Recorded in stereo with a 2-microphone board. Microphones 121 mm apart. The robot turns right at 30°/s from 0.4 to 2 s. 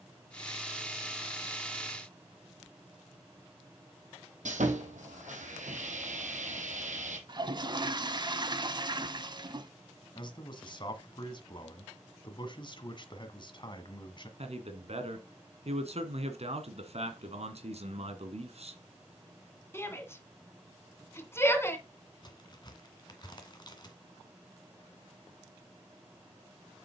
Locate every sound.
4.5 s sawing: 80° right, 1.6 m
7.3 s a toilet flushing: 35° right (ahead or behind), 0.6 m
10.2 s a man speaking: 40° left (ahead or behind), 1.6 m
14.4 s a man speaking: 60° right (ahead or behind), 1.8 m
19.7 s a shout: 20° left (ahead or behind), 2 m
22.2 s a crack: 35° left (ahead or behind), 1.6 m